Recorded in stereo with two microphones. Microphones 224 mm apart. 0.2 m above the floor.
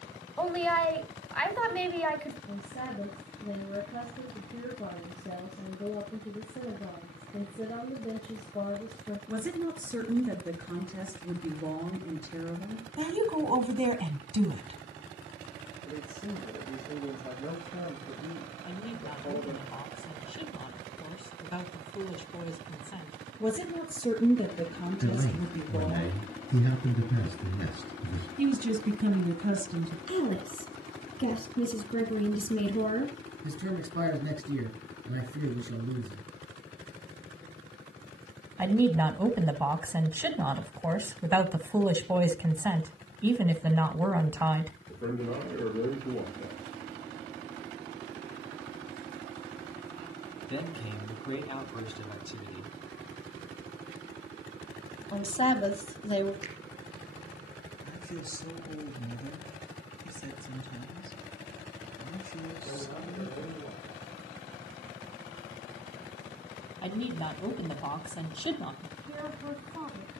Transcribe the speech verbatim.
Only I, I thought maybe I could... On Sabbaths, they were accustomed to purify themselves and go up into the synagogues and sit on the benches farthest from... Was it not certain that the contest would be long and terrible? Now you go over there and do it. But it seemed that these Indians had no time to eat. I need not hold in a box, and should not, of course, without the foolish boy's consent. Was it not certain that the contest would be long? One day, he happened to pass the nest. He was just becoming accustomed to... Alice! Gasped Missus Gregory in dismayed horror. His term expires next year, and I fear we shall lose it. I need not open the box, and should not, of course, without the foolish boy's consent, even if the knot were untied. A friend and I are ready to walk that. Then came the great outburst of activity. On Sabbaths, they were... I feel so old, Mother, he said sometimes. I feel so old. I need not open the box, and should not. Here her father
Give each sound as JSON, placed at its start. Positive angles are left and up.
{"t": 0.4, "sound": "a woman speaking", "side_deg": 5, "distance_m": 1.2}
{"t": 2.5, "sound": "a woman speaking", "side_deg": 25, "distance_m": 6.5}
{"t": 9.3, "sound": "a woman speaking", "side_deg": -10, "distance_m": 3.5}
{"t": 13.0, "sound": "a woman speaking", "side_deg": -25, "distance_m": 1.4}
{"t": 15.8, "sound": "a man speaking", "side_deg": 25, "distance_m": 8.0}
{"t": 18.6, "sound": "a woman speaking", "side_deg": 25, "distance_m": 1.3}
{"t": 23.4, "sound": "a woman speaking", "side_deg": 25, "distance_m": 3.0}
{"t": 25.0, "sound": "a man speaking", "side_deg": 50, "distance_m": 2.5}
{"t": 28.4, "sound": "a woman speaking", "side_deg": -40, "distance_m": 1.7}
{"t": 30.1, "sound": "a woman speaking", "side_deg": 40, "distance_m": 2.5}
{"t": 33.4, "sound": "a man speaking", "side_deg": -50, "distance_m": 2.5}
{"t": 38.6, "sound": "a woman speaking", "side_deg": -10, "distance_m": 1.0}
{"t": 44.9, "sound": "a man speaking", "side_deg": 15, "distance_m": 4.5}
{"t": 50.5, "sound": "a man speaking", "side_deg": 25, "distance_m": 1.3}
{"t": 55.1, "sound": "a woman speaking", "side_deg": 25, "distance_m": 1.0}
{"t": 56.4, "sound": "a finger snap", "side_deg": 35, "distance_m": 2.0}
{"t": 57.8, "sound": "a woman speaking", "side_deg": 45, "distance_m": 2.0}
{"t": 62.5, "sound": "a man speaking", "side_deg": 30, "distance_m": 5.5}
{"t": 66.8, "sound": "a woman speaking", "side_deg": 25, "distance_m": 1.4}
{"t": 68.8, "sound": "a woman speaking", "side_deg": -10, "distance_m": 1.4}